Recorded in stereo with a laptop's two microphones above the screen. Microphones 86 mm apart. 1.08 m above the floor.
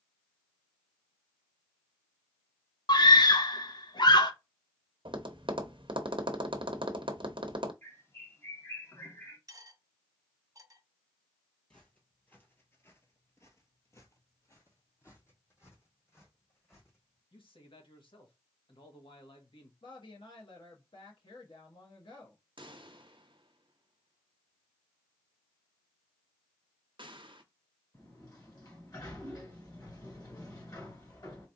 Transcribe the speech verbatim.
You say that yourself, and all the while I've been... Bobby and I let our back hair down long ago.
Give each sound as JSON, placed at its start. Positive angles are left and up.
{"t": 2.9, "sound": "a scream", "side_deg": 50, "distance_m": 0.9}
{"t": 5.0, "sound": "tapping", "side_deg": -65, "distance_m": 0.7}
{"t": 7.8, "sound": "a bird", "side_deg": 30, "distance_m": 1.4}
{"t": 9.5, "sound": "cutlery clinking", "side_deg": -40, "distance_m": 0.6}
{"t": 11.7, "sound": "footsteps", "side_deg": 10, "distance_m": 1.4}
{"t": 17.3, "sound": "a man speaking", "side_deg": 65, "distance_m": 1.3}
{"t": 19.8, "sound": "a woman speaking", "side_deg": 60, "distance_m": 0.8}
{"t": 22.6, "sound": "a pop", "side_deg": -65, "distance_m": 0.7}
{"t": 27.9, "sound": "a sliding door", "side_deg": 45, "distance_m": 1.7}